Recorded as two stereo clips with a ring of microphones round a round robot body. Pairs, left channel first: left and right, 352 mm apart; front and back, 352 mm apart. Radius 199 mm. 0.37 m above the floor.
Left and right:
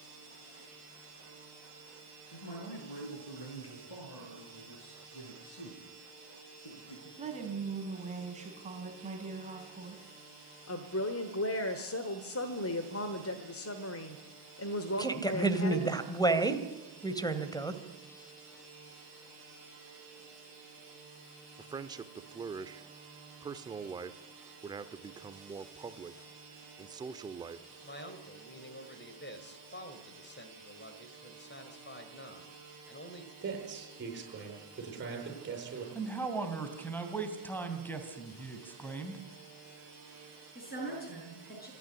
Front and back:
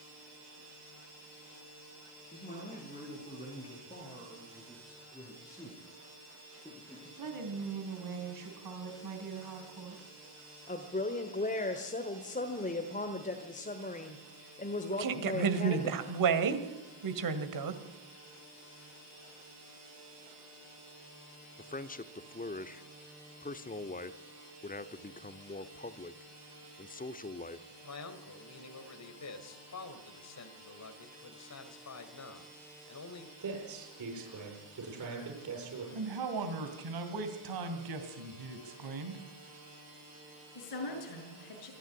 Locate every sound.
2.3 s a man speaking: 70° left, 6 m; by 7.1 s 85° left, 8.5 m
7.2 s a woman speaking: 160° right, 3.5 m
10.7 s a woman speaking: 60° left, 1.3 m
14.9 s a woman speaking: 170° left, 2 m
21.6 s a man speaking: 25° right, 1.0 m
27.8 s a man speaking: 35° left, 2 m
33.4 s a man speaking: 145° right, 10 m
36.0 s a man speaking: 175° left, 3 m
40.5 s a woman speaking: 25° left, 6 m